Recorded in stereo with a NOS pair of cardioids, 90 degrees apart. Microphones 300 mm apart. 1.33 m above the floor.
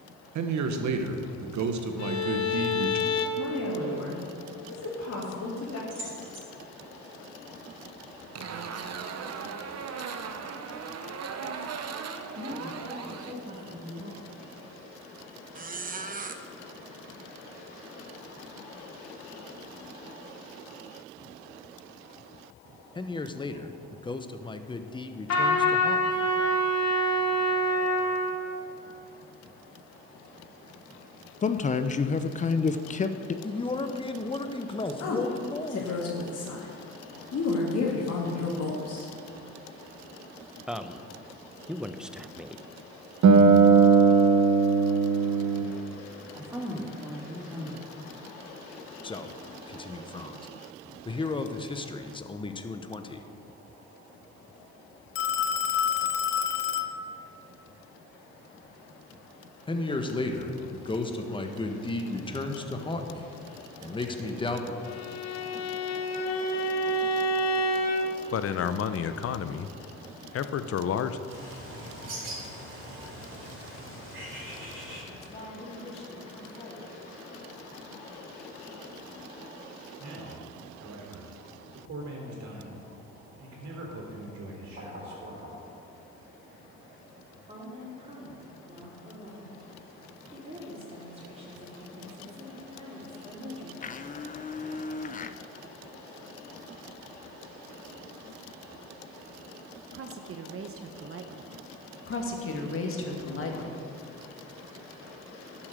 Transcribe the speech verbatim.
Ten years later, the ghost of my good deed returned. My Eleanor, is it possible to die? Ten years later, the ghost of my good deed returns to haunt me. Sometimes you have a kind of kept... You're being working class. Oh, said Rose with a sigh. You are very fond of your balls. Um, you understand me. So, continued Franz, the hero of this history is only two and twenty. Ten years later, the ghost of my good deed returns to haunt me and makes me doubt it. But in our money economy, efforts are large. Poor man was dying. He could never hope to enjoy his shepherd's farm. Prosecutor raised her politely. Prosecutor raised her politely.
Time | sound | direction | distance
0.3 | a man speaking | 70° right | 1.2 m
2.0 | a violin | 65° left | 1.3 m
3.4 | a woman speaking | 50° left | 3 m
5.9 | keys jangling | 30° right | 3.5 m
8.3 | a zipper | 55° right | 0.8 m
12.3 | a woman speaking | 15° right | 5 m
15.6 | a squeak | 30° right | 0.8 m
22.9 | a man speaking | 15° left | 0.8 m
25.3 | a trumpet | 60° left | 2.5 m
31.4 | a man speaking | 25° left | 0.6 m
33.4 | a man speaking | 15° left | 1.0 m
35.0 | a woman speaking | 55° left | 1.9 m
40.7 | a man speaking | straight ahead | 0.7 m
43.2 | a guitar | 70° right | 1.1 m
46.3 | a woman speaking | 10° right | 2.5 m
49.0 | a man speaking | 15° left | 0.9 m
55.1 | a phone ringing | 60° left | 0.8 m
59.7 | a man speaking | 15° left | 1.3 m
64.8 | a violin | 60° left | 1.1 m
68.3 | a man speaking | 50° left | 0.7 m
71.3 | a bird | 40° right | 3.5 m
75.1 | a woman speaking | 20° left | 3 m
80.0 | a man speaking | 65° right | 4 m
84.8 | knocking | 30° right | 5 m
87.5 | a woman speaking | 20° right | 4.5 m
93.8 | a blender | 25° left | 0.6 m
99.9 | a woman speaking | 50° right | 0.8 m
102.0 | a woman speaking | 45° left | 2 m